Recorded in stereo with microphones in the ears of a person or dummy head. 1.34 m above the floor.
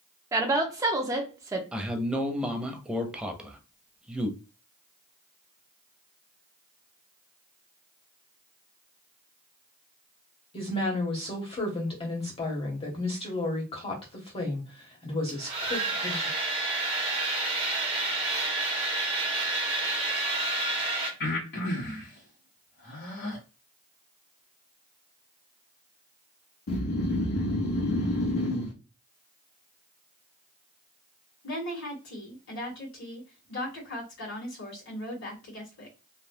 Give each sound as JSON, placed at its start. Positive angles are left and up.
{"t": 0.3, "sound": "a woman speaking", "side_deg": -15, "distance_m": 0.7}
{"t": 1.7, "sound": "a man speaking", "side_deg": -5, "distance_m": 0.8}
{"t": 10.5, "sound": "a woman speaking", "side_deg": 30, "distance_m": 1.1}
{"t": 15.3, "sound": "a hair dryer", "side_deg": -35, "distance_m": 1.3}
{"t": 21.2, "sound": "breathing", "side_deg": 50, "distance_m": 1.8}
{"t": 26.7, "sound": "snoring", "side_deg": 60, "distance_m": 0.8}
{"t": 31.4, "sound": "a woman speaking", "side_deg": 70, "distance_m": 1.8}